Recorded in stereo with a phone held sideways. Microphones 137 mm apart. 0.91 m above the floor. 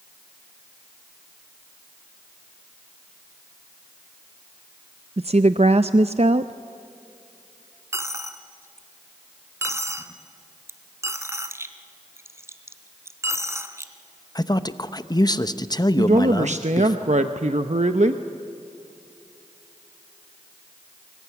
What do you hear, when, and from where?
5.2 s a woman speaking: 50° right (ahead or behind), 0.5 m
7.9 s a dropped coin: 20° right (ahead or behind), 1.3 m
14.3 s a man speaking: 30° left (ahead or behind), 0.9 m
16.0 s a man speaking: 60° right (ahead or behind), 0.9 m